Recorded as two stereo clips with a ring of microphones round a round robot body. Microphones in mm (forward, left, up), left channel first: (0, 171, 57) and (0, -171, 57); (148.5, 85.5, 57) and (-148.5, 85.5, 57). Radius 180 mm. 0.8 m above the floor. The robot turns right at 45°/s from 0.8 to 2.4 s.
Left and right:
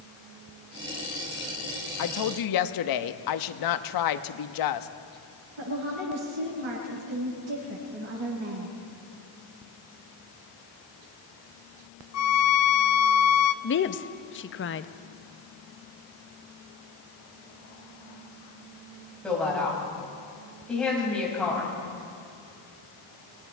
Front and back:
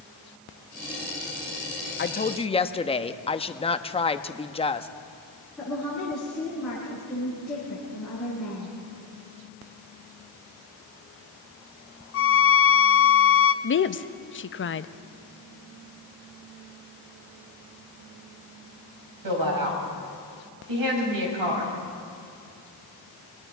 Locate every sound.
2.0 s a woman speaking: 55° left, 1.1 m; by 4.9 s 70° left, 1.1 m
5.6 s a woman speaking: 90° right, 9 m
12.1 s a violin: 45° left, 0.7 m
13.6 s a woman speaking: 40° left, 0.8 m
19.2 s a woman speaking: 175° left, 6 m